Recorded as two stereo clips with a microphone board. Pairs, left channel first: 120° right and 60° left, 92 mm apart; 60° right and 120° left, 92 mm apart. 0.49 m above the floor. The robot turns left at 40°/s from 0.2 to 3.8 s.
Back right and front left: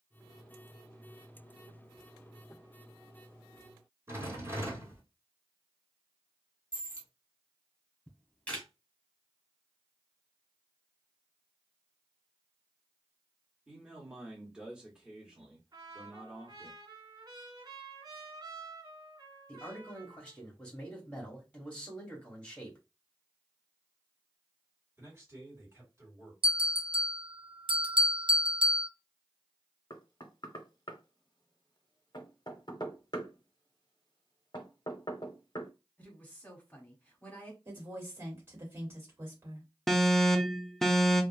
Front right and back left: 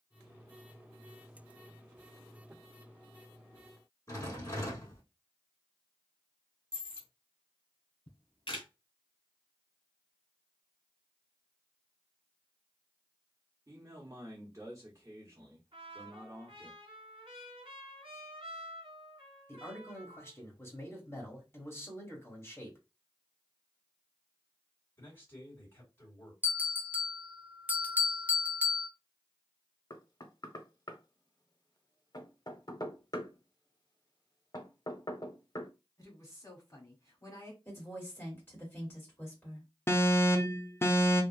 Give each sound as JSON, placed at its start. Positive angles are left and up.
{"t": 4.1, "sound": "a rattle", "azimuth_deg": 0, "distance_m": 2.5}
{"t": 6.7, "sound": "a dropped coin", "azimuth_deg": 0, "distance_m": 1.8}
{"t": 8.1, "sound": "a camera shutter", "azimuth_deg": -45, "distance_m": 1.2}
{"t": 13.7, "sound": "a man speaking", "azimuth_deg": 135, "distance_m": 1.1}
{"t": 15.7, "sound": "a trumpet", "azimuth_deg": 100, "distance_m": 1.3}
{"t": 19.5, "sound": "a man speaking", "azimuth_deg": -60, "distance_m": 1.3}
{"t": 25.0, "sound": "a man speaking", "azimuth_deg": 5, "distance_m": 2.5}
{"t": 26.4, "sound": "a bell", "azimuth_deg": 50, "distance_m": 0.7}
{"t": 29.9, "sound": "knocking", "azimuth_deg": -90, "distance_m": 0.6}
{"t": 36.0, "sound": "a woman speaking", "azimuth_deg": -60, "distance_m": 1.5}
{"t": 37.6, "sound": "a woman speaking", "azimuth_deg": 0, "distance_m": 2.0}
{"t": 39.9, "sound": "an alarm", "azimuth_deg": -35, "distance_m": 0.5}